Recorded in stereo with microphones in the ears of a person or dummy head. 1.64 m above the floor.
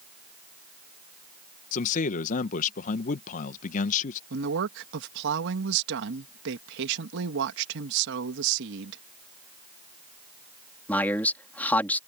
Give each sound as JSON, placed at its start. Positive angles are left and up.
{"t": 1.7, "sound": "a man speaking", "side_deg": 45}
{"t": 4.3, "sound": "a woman speaking", "side_deg": -70}
{"t": 10.9, "sound": "a man speaking", "side_deg": 10}